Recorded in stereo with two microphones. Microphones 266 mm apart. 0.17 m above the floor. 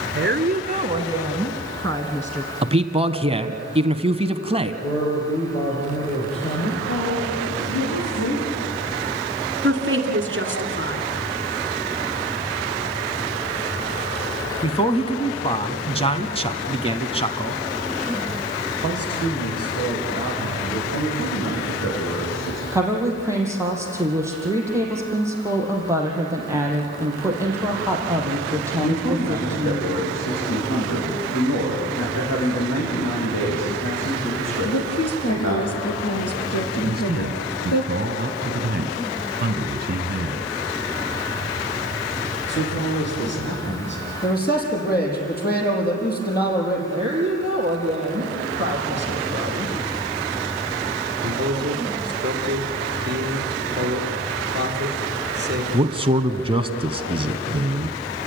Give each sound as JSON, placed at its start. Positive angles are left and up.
{"t": 0.1, "sound": "a woman speaking", "side_deg": -45, "distance_m": 1.8}
{"t": 2.6, "sound": "a man speaking", "side_deg": -20, "distance_m": 1.1}
{"t": 4.8, "sound": "a man speaking", "side_deg": 25, "distance_m": 6.0}
{"t": 6.9, "sound": "a woman speaking", "side_deg": 50, "distance_m": 7.0}
{"t": 9.6, "sound": "a woman speaking", "side_deg": -45, "distance_m": 2.0}
{"t": 14.6, "sound": "a man speaking", "side_deg": 20, "distance_m": 1.4}
{"t": 18.8, "sound": "a man speaking", "side_deg": 60, "distance_m": 7.5}
{"t": 20.9, "sound": "a man speaking", "side_deg": 80, "distance_m": 8.5}
{"t": 22.7, "sound": "a woman speaking", "side_deg": -10, "distance_m": 5.0}
{"t": 28.8, "sound": "a man speaking", "side_deg": 75, "distance_m": 9.5}
{"t": 34.6, "sound": "a woman speaking", "side_deg": 65, "distance_m": 3.0}
{"t": 36.8, "sound": "a man speaking", "side_deg": -40, "distance_m": 2.0}
{"t": 42.5, "sound": "a man speaking", "side_deg": 45, "distance_m": 8.0}
{"t": 44.2, "sound": "a man speaking", "side_deg": 35, "distance_m": 5.5}
{"t": 46.9, "sound": "a woman speaking", "side_deg": -25, "distance_m": 6.5}
{"t": 51.2, "sound": "a man speaking", "side_deg": -40, "distance_m": 4.0}
{"t": 55.7, "sound": "a man speaking", "side_deg": -20, "distance_m": 1.1}